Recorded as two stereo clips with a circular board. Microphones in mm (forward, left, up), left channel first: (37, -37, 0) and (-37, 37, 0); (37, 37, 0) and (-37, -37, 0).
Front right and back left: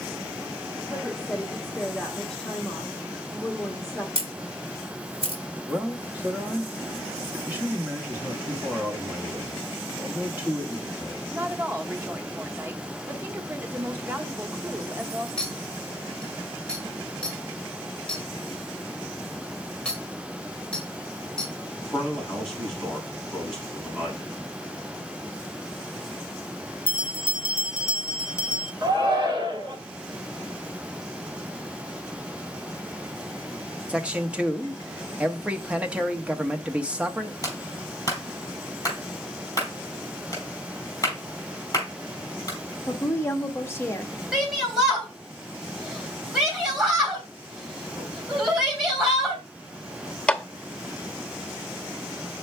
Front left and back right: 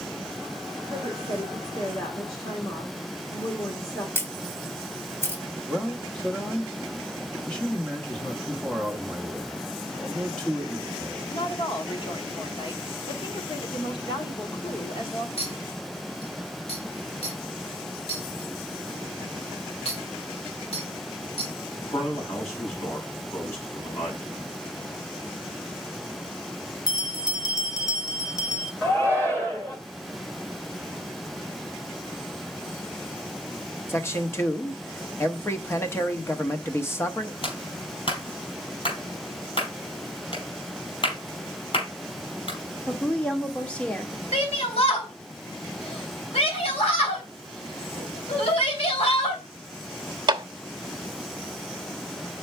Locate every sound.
0.9 s a woman speaking: 40° left, 1.6 m
4.2 s a camera shutter: 110° left, 1.5 m
5.7 s a man speaking: 115° left, 1.1 m
11.3 s a woman speaking: 70° left, 1.0 m
15.4 s a clink: 35° left, 1.4 m
21.8 s a man speaking: 45° left, 4.5 m
26.9 s a bell: 5° left, 0.7 m
28.8 s a shout: 105° left, 1.8 m
33.9 s a man speaking: 70° left, 0.7 m
37.4 s a clap: 10° left, 4.5 m
42.9 s a woman speaking: 20° right, 0.9 m
44.3 s a shout: 50° left, 3 m
50.3 s a clap: 120° right, 0.9 m